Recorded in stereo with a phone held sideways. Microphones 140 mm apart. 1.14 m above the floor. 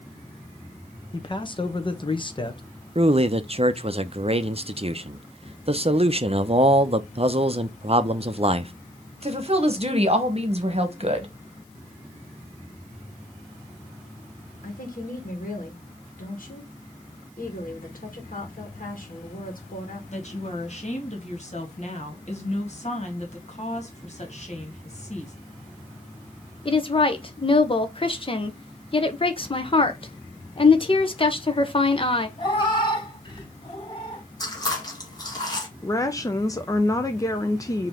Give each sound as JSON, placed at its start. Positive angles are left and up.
{"t": 1.1, "sound": "a man speaking", "side_deg": 35, "distance_m": 0.8}
{"t": 3.0, "sound": "a man speaking", "side_deg": -45, "distance_m": 0.5}
{"t": 9.2, "sound": "a woman speaking", "side_deg": -45, "distance_m": 1.0}
{"t": 14.6, "sound": "a woman speaking", "side_deg": 75, "distance_m": 1.4}
{"t": 20.1, "sound": "a woman speaking", "side_deg": 55, "distance_m": 1.8}
{"t": 26.6, "sound": "a woman speaking", "side_deg": 40, "distance_m": 0.8}
{"t": 32.4, "sound": "a cat meowing", "side_deg": 35, "distance_m": 3.0}
{"t": 34.4, "sound": "chewing", "side_deg": 30, "distance_m": 1.6}
{"t": 35.8, "sound": "a woman speaking", "side_deg": 25, "distance_m": 0.5}